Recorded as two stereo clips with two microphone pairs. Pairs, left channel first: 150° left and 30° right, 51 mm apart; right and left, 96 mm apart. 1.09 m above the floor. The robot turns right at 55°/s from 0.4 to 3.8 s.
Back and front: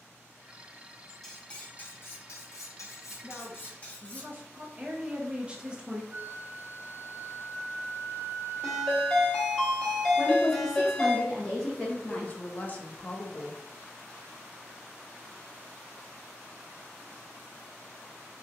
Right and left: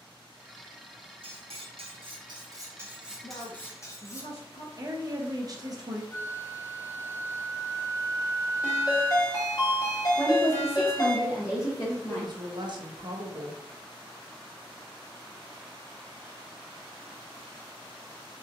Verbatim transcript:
Now, Ariel had reached his point. When it was the six hundred eighty-fifth night, it was improbable.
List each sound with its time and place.
1.2 s cutlery clinking: 65° left, 0.5 m; by 4.2 s 150° right, 0.5 m
3.2 s a woman speaking: 125° right, 0.5 m; by 4.7 s 90° right, 0.5 m
4.8 s a woman speaking: 40° left, 0.6 m
6.1 s a flute: 40° right, 0.6 m
8.6 s a ringtone: 140° right, 1.0 m
10.2 s a woman speaking: 145° right, 0.6 m
11.9 s a woman speaking: 110° left, 0.5 m